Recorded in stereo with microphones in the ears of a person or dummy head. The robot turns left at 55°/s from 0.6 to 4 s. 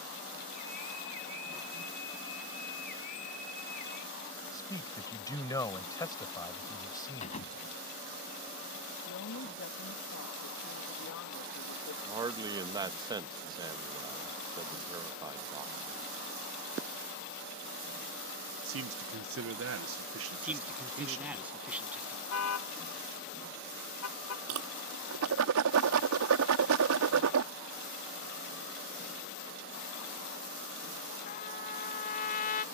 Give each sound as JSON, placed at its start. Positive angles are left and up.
{"t": 4.5, "sound": "a man speaking", "side_deg": 20}
{"t": 7.2, "sound": "a thud", "side_deg": 40}
{"t": 9.1, "sound": "a woman speaking", "side_deg": 80}
{"t": 12.0, "sound": "a man speaking", "side_deg": -15}
{"t": 18.6, "sound": "a man speaking", "side_deg": -70}
{"t": 20.4, "sound": "a man speaking", "side_deg": -10}
{"t": 22.3, "sound": "a car horn", "side_deg": 85}
{"t": 24.5, "sound": "a whoosh", "side_deg": -70}
{"t": 31.2, "sound": "a trumpet", "side_deg": 40}